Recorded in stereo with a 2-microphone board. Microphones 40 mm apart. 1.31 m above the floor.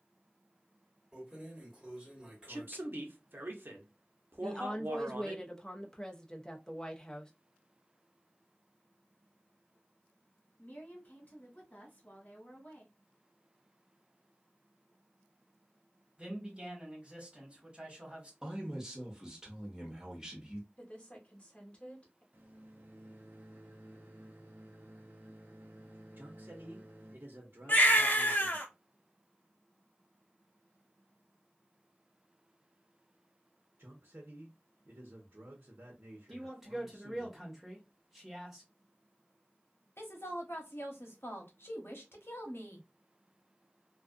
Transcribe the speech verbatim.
Opening and closing my card. Chip some beef, very thin. Pour the hot water on it. The envoys waited upon the president at the White House. Miriam came to live with us while they were away. Then began an existence which I shall have... I myself was telling him how he should eat. For this I consented. Junk, said he, it is of drugs. Junk, said he, it is of drugs of that nature. Do you want to go to the real country? She asked. This is all Graciosa's fault. She wished to kill me.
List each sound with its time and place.
1.1 s keys jangling: 20° right (ahead or behind), 1.6 m
2.5 s a man speaking: 60° right (ahead or behind), 0.8 m
4.4 s a woman speaking: 15° left (ahead or behind), 0.5 m
10.6 s a woman speaking: 40° left (ahead or behind), 1.4 m
16.2 s a man speaking: 25° right (ahead or behind), 1.7 m
18.4 s a man speaking: 15° right (ahead or behind), 1.1 m
20.8 s a woman speaking: 30° left (ahead or behind), 1.1 m
22.3 s a microwave: 50° right (ahead or behind), 0.7 m
26.2 s a man speaking: 60° right (ahead or behind), 1.0 m
27.7 s a baby crying: 55° left (ahead or behind), 0.6 m
33.8 s a man speaking: 70° right (ahead or behind), 0.7 m
36.3 s a man speaking: 5° right (ahead or behind), 1.2 m
40.0 s a woman speaking: 75° left (ahead or behind), 0.8 m